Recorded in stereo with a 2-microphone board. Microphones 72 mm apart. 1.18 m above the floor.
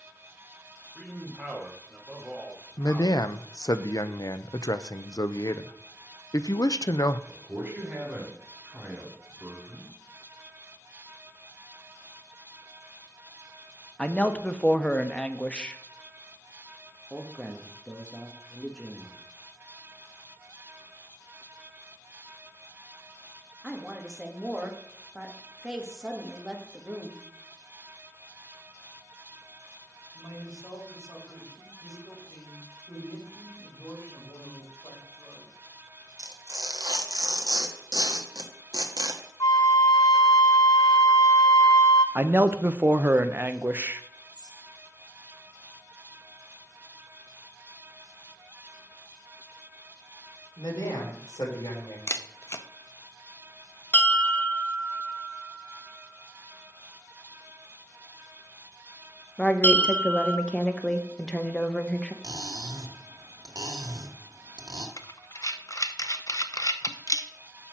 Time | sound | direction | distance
0.9 | a man speaking | 5° left (ahead or behind) | 3 m
2.8 | a man speaking | 60° left (ahead or behind) | 0.6 m
7.3 | a man speaking | 25° right (ahead or behind) | 3 m
14.0 | a man speaking | 15° left (ahead or behind) | 0.9 m
17.1 | a man speaking | 5° left (ahead or behind) | 1.3 m
23.6 | a woman speaking | 10° right (ahead or behind) | 1.9 m
30.1 | a man speaking | 55° left (ahead or behind) | 5 m
36.2 | tearing paper | 65° right (ahead or behind) | 1.3 m
39.4 | a flute | 55° left (ahead or behind) | 0.8 m
42.1 | a man speaking | 30° right (ahead or behind) | 0.7 m
44.3 | a bird | 75° left (ahead or behind) | 3.5 m
50.6 | a man speaking | 65° left (ahead or behind) | 3.5 m
52.1 | a camera shutter | 45° left (ahead or behind) | 0.7 m
53.9 | a bell | 25° left (ahead or behind) | 0.9 m
59.4 | a woman speaking | 10° left (ahead or behind) | 1.0 m
62.2 | cutlery clinking | 70° right (ahead or behind) | 1.9 m
65.0 | breathing | 50° left (ahead or behind) | 0.7 m